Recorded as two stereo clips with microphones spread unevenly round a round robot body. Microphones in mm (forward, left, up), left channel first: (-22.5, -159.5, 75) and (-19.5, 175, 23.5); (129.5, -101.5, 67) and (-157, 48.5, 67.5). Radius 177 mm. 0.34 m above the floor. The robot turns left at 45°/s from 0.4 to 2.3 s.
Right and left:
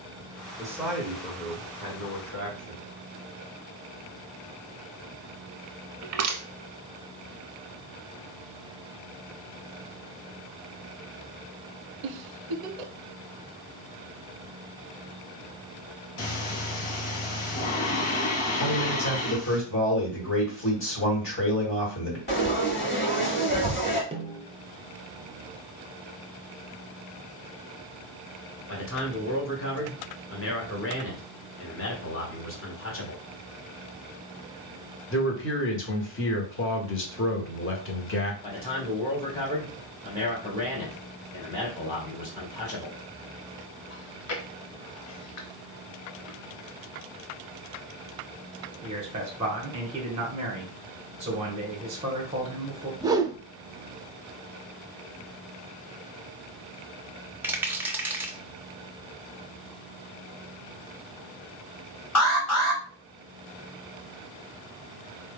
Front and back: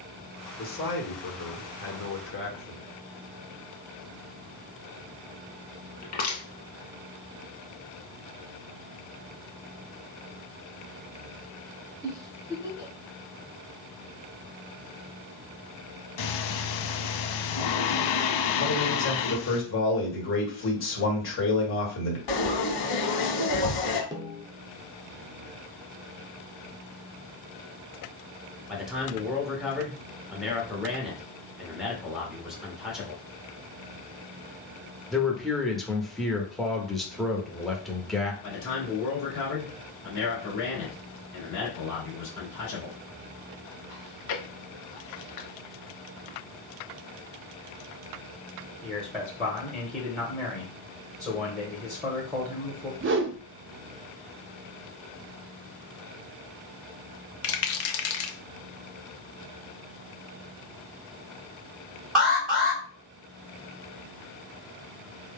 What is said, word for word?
Society for her had no attraction. twenty minutes after the first volley, the great fleet swung trailing off in the By the time the world recovered, America ran it, and the medical lobby was untouchable. There were periods when fear clogged his throat and left him gagged. By the time the world recovered, America ran it, and the medical lobby was untouchable. Years passed by, and he did not marry. So one day, his father called him before...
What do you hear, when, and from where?
0.6 s a man speaking: 25° left, 1.4 m; by 2.9 s 55° right, 1.4 m
6.0 s crushing: 40° left, 0.8 m
12.0 s a giggle: 70° left, 0.6 m
16.2 s breathing: 35° right, 0.8 m
18.6 s a man speaking: 45° right, 1.7 m
22.3 s frying: 30° right, 1.2 m
24.1 s a snare drum: 90° left, 0.8 m
28.7 s a man speaking: 120° right, 1.5 m
35.1 s a man speaking: 115° right, 1.1 m
38.4 s a man speaking: 5° right, 1.6 m
43.9 s chewing: 40° right, 0.9 m
48.8 s a man speaking: 60° left, 1.1 m
53.0 s a whoosh: 145° left, 0.6 m
57.4 s a rattle: 10° left, 0.7 m
62.1 s an alarm: 120° right, 2.5 m